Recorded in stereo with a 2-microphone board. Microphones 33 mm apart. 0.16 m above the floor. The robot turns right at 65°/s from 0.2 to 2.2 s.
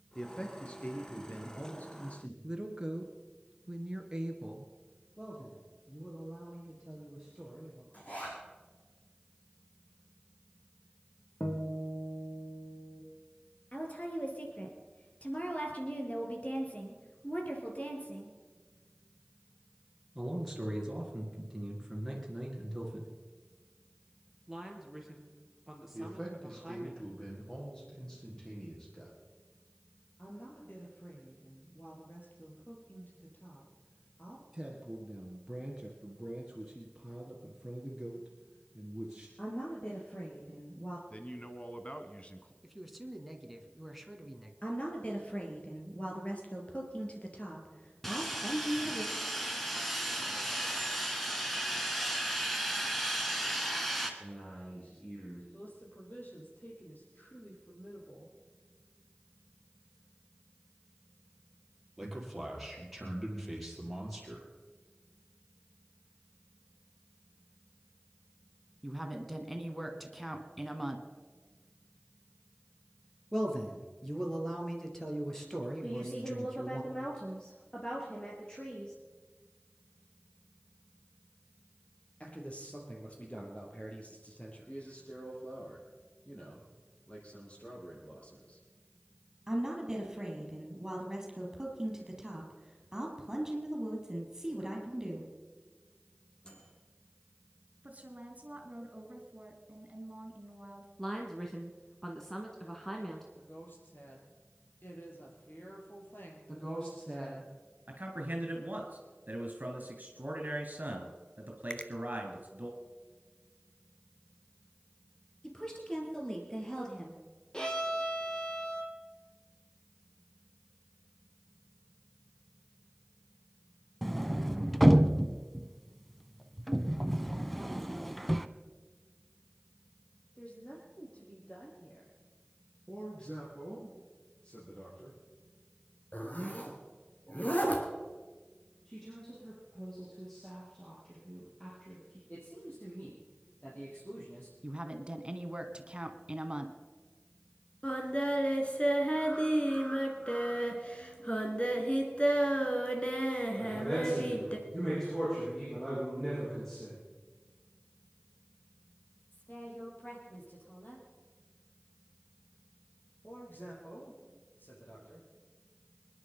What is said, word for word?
The effect is faded within almost instantly. Little goat, when you're able. Well then, you will allow me to tell you a story about... I will tell you a secret. Tomorrow afternoon there will be dancing. Wonderful dancing. A long story is often continued from night to night until fifty. Lines written on the summit of a high mountain. The effect is stated to have been almost instantaneous death. I'm not a bit afraid, and while the rest go poking to the top, I'll... Tad pulled down branch after branch which he's piled up in front of the goat, and which... I'm not a bit afraid, and while... Then you know all about using... If you assume the negative, you are sure to be negative. I'm not a bit afraid, and while the rest go poking to the top, I'll plunge into the... Eyes, ears... The list of provisions taken is truly formidable. Like a flash, he turned and faced the monster. You haven't done any work to count in a month. Well then, you will allow me to tell you a story. Will you see him look up at the mountains, about him at the trees? After this, something must be done about Paradise's detention. He is a sterile flower, you know, like some strawberry blossoms. I'm not a bit afraid, and while the rest go poking to the top, I'll plunge into the woods and see what I can do. But Sir Lancelot rode over thwart and endlong in the wild. Lines written on the summit of a high mountain. The ghost said, "It is a fearful thing." The ghost said, "I comprehended at once that it was from this extraordinary sun that the place derived its dole." He pushed against the leaf that held him. There's nothing to be done here. For example, said the doctor. She turns with her proposal to a staff doctor who, after a few... It seems to me that the exclusionist... You haven't done any work to count in a month. You may torture me, but I will never consent. Spare your breath, Mister Toller. For example, said the doctor.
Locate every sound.
0.1 s a man speaking: 15° left, 3.5 m; by 2.3 s 145° left, 3.5 m
2.4 s a woman speaking: 20° right (ahead or behind), 2.5 m
5.2 s a man speaking: 15° left (ahead or behind), 4 m
7.9 s a zipper: 50° left (ahead or behind), 6.5 m
11.4 s a guitar: 60° left (ahead or behind), 3.5 m
13.7 s a woman speaking: 40° left (ahead or behind), 3.5 m
20.1 s a man speaking: centre (ahead or behind), 3 m
24.5 s a woman speaking: 5° right (ahead or behind), 3.5 m
25.9 s a man speaking: 20° left (ahead or behind), 6.5 m
30.2 s a woman speaking: 65° left (ahead or behind), 4 m
34.5 s a man speaking: 5° right (ahead or behind), 2.5 m
39.4 s a woman speaking: 55° left (ahead or behind), 3.5 m
41.1 s a man speaking: 30° left (ahead or behind), 1.3 m
42.6 s a man speaking: centre (ahead or behind), 1.8 m
44.6 s a woman speaking: 35° left (ahead or behind), 3.5 m
48.0 s sawing: 5° left (ahead or behind), 1.8 m
54.2 s a man speaking: 45° left (ahead or behind), 6.5 m
55.5 s a woman speaking: 55° left (ahead or behind), 5.5 m
62.0 s a man speaking: centre (ahead or behind), 5 m
68.8 s a woman speaking: centre (ahead or behind), 1.9 m
73.3 s a man speaking: 10° left (ahead or behind), 3.5 m
75.8 s a woman speaking: 25° left (ahead or behind), 3 m
82.2 s a man speaking: 40° left (ahead or behind), 3.5 m
84.7 s a man speaking: 35° left (ahead or behind), 6.5 m
89.5 s a woman speaking: 15° right (ahead or behind), 5 m
96.4 s a microwave: 25° left (ahead or behind), 4.5 m
97.8 s a woman speaking: 45° right (ahead or behind), 2.5 m
101.0 s a woman speaking: 5° left (ahead or behind), 1.4 m
103.3 s a woman speaking: 75° left (ahead or behind), 4 m
106.5 s a woman speaking: 25° left (ahead or behind), 5 m
107.9 s a man speaking: 55° right (ahead or behind), 2.5 m
111.7 s a finger snap: 30° left (ahead or behind), 0.9 m
115.4 s a woman speaking: 15° left (ahead or behind), 3.5 m
117.5 s a violin: 20° left (ahead or behind), 1.7 m
124.0 s a sliding door: centre (ahead or behind), 0.7 m
130.4 s a woman speaking: 35° left (ahead or behind), 5.5 m
132.9 s a man speaking: 30° left (ahead or behind), 5.5 m
136.1 s a zipper: 50° left (ahead or behind), 3 m
138.8 s a woman speaking: 15° left (ahead or behind), 6.5 m
142.3 s a man speaking: 50° left (ahead or behind), 4.5 m
144.6 s a woman speaking: 30° right (ahead or behind), 1.4 m
147.8 s singing: 35° left (ahead or behind), 2 m
153.6 s a man speaking: 15° left (ahead or behind), 9 m
159.3 s a woman speaking: 60° left (ahead or behind), 6 m
163.2 s a man speaking: 70° left (ahead or behind), 7.5 m